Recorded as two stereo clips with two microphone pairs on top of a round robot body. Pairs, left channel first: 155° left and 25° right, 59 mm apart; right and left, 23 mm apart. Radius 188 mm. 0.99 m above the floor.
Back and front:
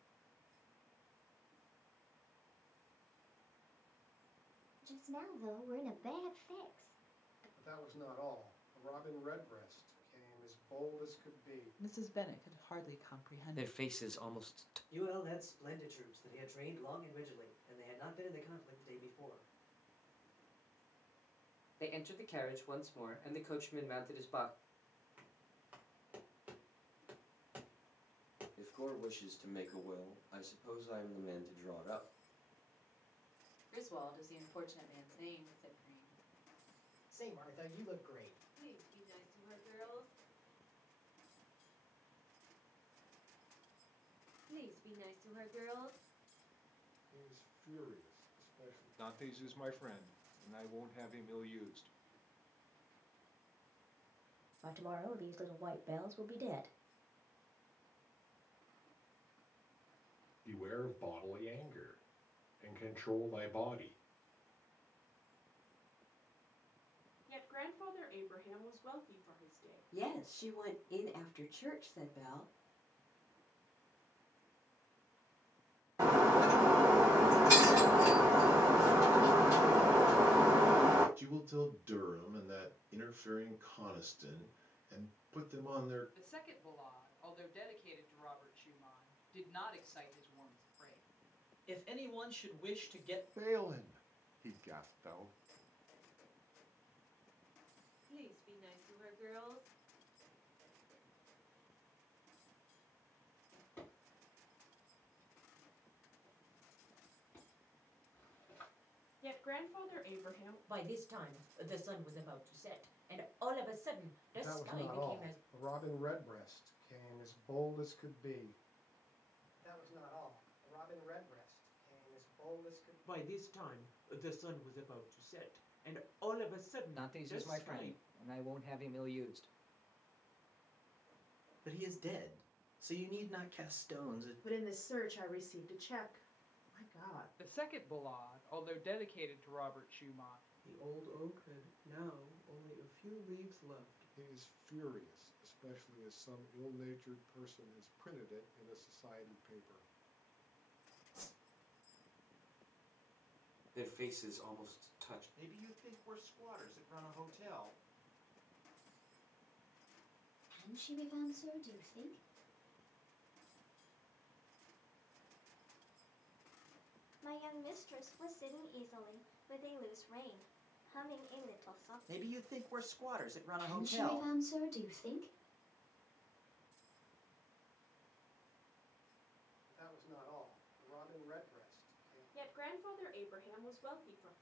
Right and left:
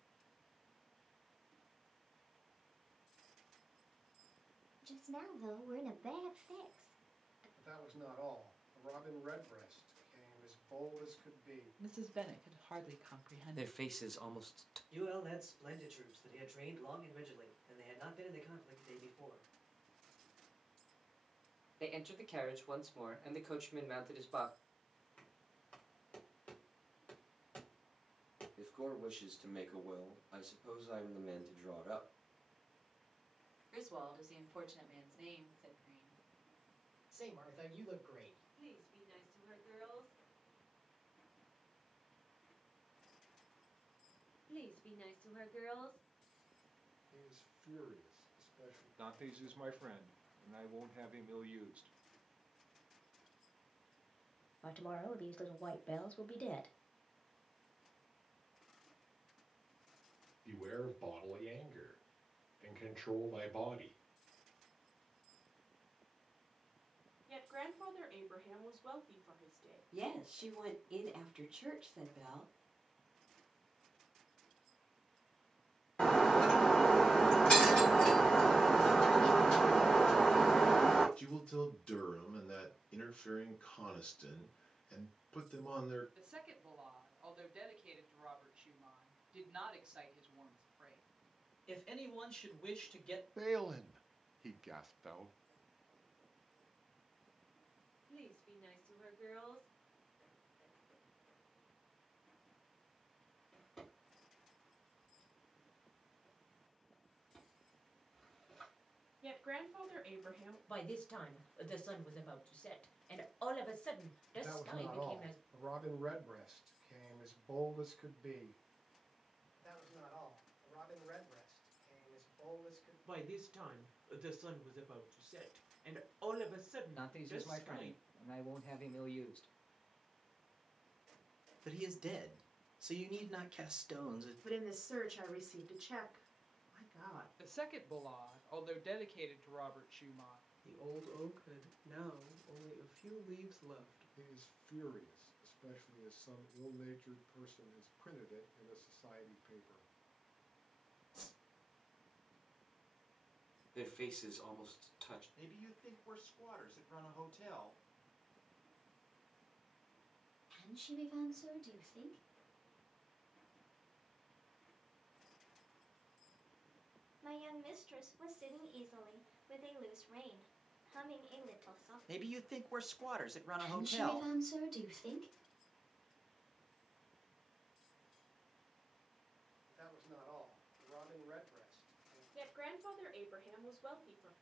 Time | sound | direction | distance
4.8 | a woman speaking | 10° right | 0.9 m
7.6 | a man speaking | 140° left | 1.1 m
11.8 | a woman speaking | 135° left | 0.5 m
13.6 | a man speaking | 155° right | 0.6 m
14.9 | a man speaking | 155° left | 1.2 m
21.8 | a man speaking | 165° left | 1.1 m
25.2 | knocking | 90° right | 0.6 m
28.6 | a man speaking | 140° left | 1.1 m
33.7 | a woman speaking | 145° left | 1.3 m
37.1 | a man speaking | 170° left | 1.4 m
38.5 | a woman speaking | straight behind | 1.5 m
44.5 | a woman speaking | 65° right | 0.6 m
47.1 | a man speaking | 25° left | 0.8 m
49.0 | a man speaking | 90° left | 0.6 m
54.6 | a woman speaking | 70° right | 0.6 m
60.5 | a man speaking | 165° right | 1.0 m
67.3 | a woman speaking | 165° left | 1.2 m
69.9 | a woman speaking | 150° left | 0.8 m
76.0 | breaking glass | 55° right | 0.6 m
81.2 | a man speaking | 75° right | 0.8 m
86.2 | a woman speaking | 100° left | 1.0 m
91.7 | a man speaking | 135° right | 1.5 m
93.4 | a man speaking | 5° left | 0.6 m
98.1 | a woman speaking | 105° right | 1.2 m
103.5 | a drawer | 145° right | 1.8 m
109.2 | a woman speaking | 135° left | 1.1 m
110.7 | a woman speaking | 65° right | 1.0 m
114.3 | a man speaking | 175° left | 0.5 m
119.6 | a man speaking | 155° right | 1.7 m
123.1 | a woman speaking | 130° left | 0.7 m
127.0 | a man speaking | 115° right | 0.5 m
131.7 | a man speaking | 35° left | 0.6 m
134.4 | a woman speaking | 170° left | 0.9 m
137.4 | a woman speaking | 160° right | 0.6 m
140.6 | a woman speaking | 20° left | 0.7 m
144.2 | a man speaking | 110° right | 0.7 m
151.1 | a whoosh | 80° right | 0.9 m
153.8 | a man speaking | 60° right | 1.2 m
155.4 | a man speaking | 80° right | 0.9 m
160.5 | a woman speaking | 160° right | 1.6 m
167.2 | a woman speaking | 140° left | 0.8 m
172.1 | a man speaking | 5° left | 0.5 m
173.6 | a woman speaking | 175° left | 1.5 m
179.7 | a man speaking | 145° left | 1.3 m
182.3 | a woman speaking | 170° left | 1.3 m